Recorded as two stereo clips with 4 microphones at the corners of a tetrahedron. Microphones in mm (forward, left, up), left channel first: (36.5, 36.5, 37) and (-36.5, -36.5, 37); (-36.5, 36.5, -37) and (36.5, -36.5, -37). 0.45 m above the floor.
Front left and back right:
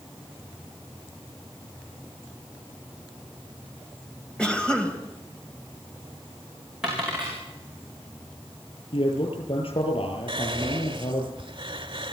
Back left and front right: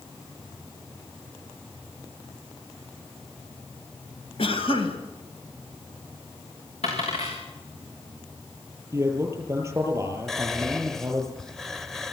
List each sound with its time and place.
4.4 s a cough: 125° left, 3 m
6.8 s a dropped coin: 145° left, 8 m
8.9 s a man speaking: 20° left, 8 m
10.3 s whispering: 140° right, 1.3 m